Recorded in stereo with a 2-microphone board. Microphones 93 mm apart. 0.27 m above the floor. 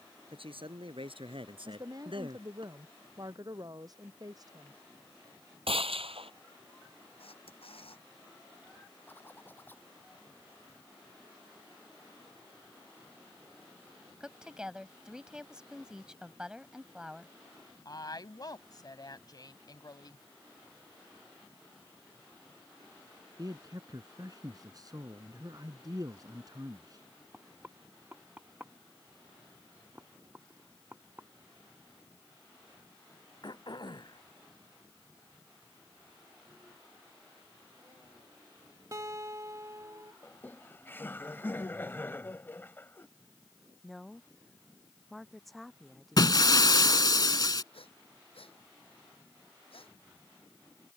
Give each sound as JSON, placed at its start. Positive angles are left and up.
{"t": 0.3, "sound": "a man speaking", "side_deg": -75}
{"t": 1.6, "sound": "a woman speaking", "side_deg": -40}
{"t": 5.7, "sound": "a gunshot", "side_deg": -85}
{"t": 7.2, "sound": "a camera shutter", "side_deg": 85}
{"t": 9.1, "sound": "a zipper", "side_deg": 20}
{"t": 14.2, "sound": "a woman speaking", "side_deg": -10}
{"t": 17.9, "sound": "a woman speaking", "side_deg": 45}
{"t": 23.4, "sound": "a man speaking", "side_deg": -45}
{"t": 27.3, "sound": "knocking", "side_deg": -20}
{"t": 33.4, "sound": "throat clearing", "side_deg": 50}
{"t": 38.9, "sound": "a guitar", "side_deg": -35}
{"t": 40.2, "sound": "laughter", "side_deg": 25}
{"t": 43.8, "sound": "a woman speaking", "side_deg": 0}
{"t": 46.2, "sound": "breaking glass", "side_deg": 45}
{"t": 47.7, "sound": "breathing", "side_deg": 80}